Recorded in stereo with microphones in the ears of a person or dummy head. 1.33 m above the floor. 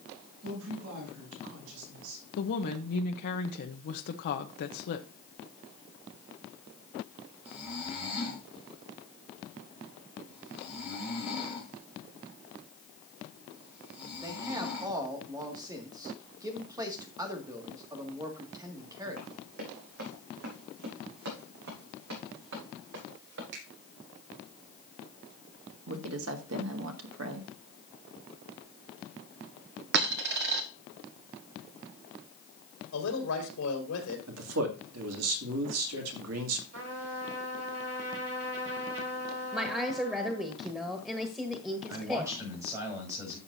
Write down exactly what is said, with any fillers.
would revive her to consciousness. The woman, Nina Carrington, was the cog that slipped. They have all, long since, given place to other buildings of a more pretended character. Wicked as I've been, I want to pray. A little rice boiled with it. At the foot, there was a smooth stretch of green. My eyes are rather weak, you know, and I see the ink is pitched. I watched him in silence as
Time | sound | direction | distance
0.4 | a woman speaking | 85° right | 6.5 m
2.4 | a woman speaking | 65° left (ahead or behind) | 0.9 m
7.5 | snoring | centre (ahead or behind) | 5.5 m
14.2 | a man speaking | 15° right (ahead or behind) | 2 m
19.2 | running footsteps | 55° right (ahead or behind) | 5 m
23.5 | a finger snap | 65° right (ahead or behind) | 6.5 m
25.9 | a woman speaking | 80° right | 1.9 m
29.9 | a dropped coin | 60° right (ahead or behind) | 1.4 m
32.9 | a man speaking | 80° left | 4.5 m
34.3 | a man speaking | 85° right | 2.5 m
36.7 | a trumpet | 80° right | 3 m
39.5 | a woman speaking | 10° right (ahead or behind) | 1.4 m
41.9 | a man speaking | 10° right (ahead or behind) | 5.5 m